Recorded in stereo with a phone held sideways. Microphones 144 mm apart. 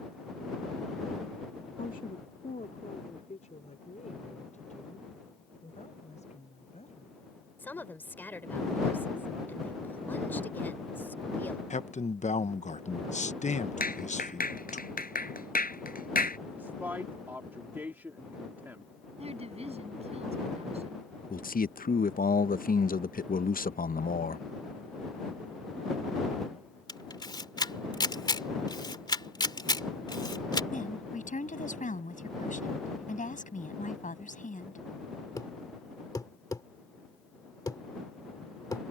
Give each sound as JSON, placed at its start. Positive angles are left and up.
{"t": 1.8, "sound": "a woman speaking", "side_deg": 70}
{"t": 7.6, "sound": "a woman speaking", "side_deg": 10}
{"t": 11.7, "sound": "a man speaking", "side_deg": 55}
{"t": 13.8, "sound": "a clap", "side_deg": 80}
{"t": 16.6, "sound": "a man speaking", "side_deg": -15}
{"t": 19.2, "sound": "a woman speaking", "side_deg": -45}
{"t": 21.3, "sound": "a man speaking", "side_deg": 80}
{"t": 26.9, "sound": "a camera shutter", "side_deg": 30}
{"t": 30.7, "sound": "a woman speaking", "side_deg": 60}
{"t": 35.4, "sound": "a thud", "side_deg": 25}